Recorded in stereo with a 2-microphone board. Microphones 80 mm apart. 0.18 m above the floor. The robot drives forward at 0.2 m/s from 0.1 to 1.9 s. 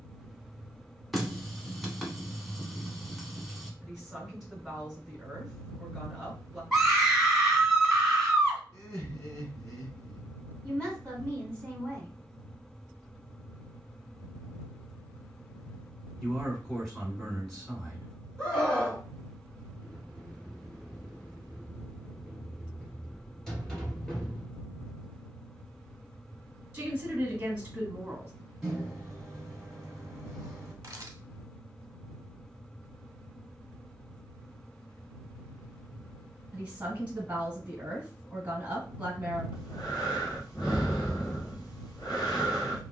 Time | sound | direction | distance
1.1 | a running tap | centre (ahead or behind) | 0.7 m
3.8 | a woman speaking | centre (ahead or behind) | 1.6 m
6.7 | a scream | centre (ahead or behind) | 1.8 m
8.7 | laughter | 30° left (ahead or behind) | 1.4 m
10.6 | a woman speaking | 10° left (ahead or behind) | 1.4 m
16.2 | a man speaking | 5° left (ahead or behind) | 1.8 m
18.4 | a scream | 10° left (ahead or behind) | 1.2 m
19.8 | a sliding door | 5° left (ahead or behind) | 1.2 m
26.7 | a woman speaking | 15° right (ahead or behind) | 1.7 m
28.6 | a microwave | 10° right (ahead or behind) | 1.1 m
30.8 | a camera shutter | 30° right (ahead or behind) | 0.9 m
36.5 | a woman speaking | 20° right (ahead or behind) | 1.4 m
39.5 | breathing | 55° left (ahead or behind) | 1.6 m